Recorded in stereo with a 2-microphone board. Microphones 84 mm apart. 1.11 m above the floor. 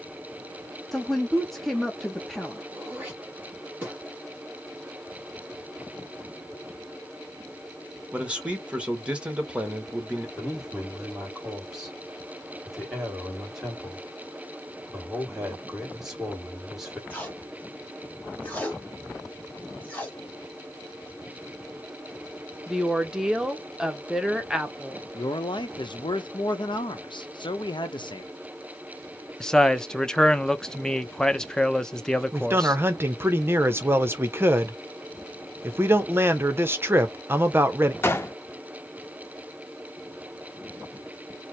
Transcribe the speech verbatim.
So when Boots came up to the palace, but a sweep for so distant a planet would be beneath me lay my corpse, with the arrow in my temple, the whole head greatly swollen in his face. The ordeal of Bitter Apple. Your life is worth more than ours, so we had to save it. Besides, to return looks to me quite as perilous as the other course. We've done our hunting pretty near as well as we could. If we don't land her this trip, I'm about ready.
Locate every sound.
0.9 s a woman speaking: centre (ahead or behind), 0.7 m
2.7 s throat clearing: 20° right (ahead or behind), 2 m
8.1 s a man speaking: 15° right (ahead or behind), 1.2 m
10.4 s a man speaking: 10° right (ahead or behind), 2 m
17.1 s tape being pulled: 15° left (ahead or behind), 2 m
22.7 s a woman speaking: 5° right (ahead or behind), 0.7 m
25.1 s a man speaking: 70° left (ahead or behind), 0.7 m
29.4 s a man speaking: 10° left (ahead or behind), 0.5 m
32.3 s a man speaking: 30° right (ahead or behind), 0.7 m
38.0 s a gunshot: 30° left (ahead or behind), 0.7 m